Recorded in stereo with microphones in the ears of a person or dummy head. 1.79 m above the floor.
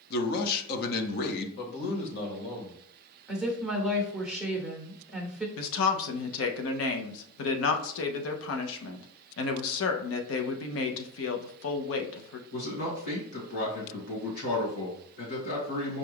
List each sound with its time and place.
0.1 s a man speaking: 60° left (ahead or behind), 0.8 m
1.6 s a man speaking: 60° left (ahead or behind), 1.6 m
3.3 s a woman speaking: 5° right (ahead or behind), 0.8 m
5.6 s a woman speaking: 70° left (ahead or behind), 0.6 m
12.5 s a man speaking: 55° left (ahead or behind), 2 m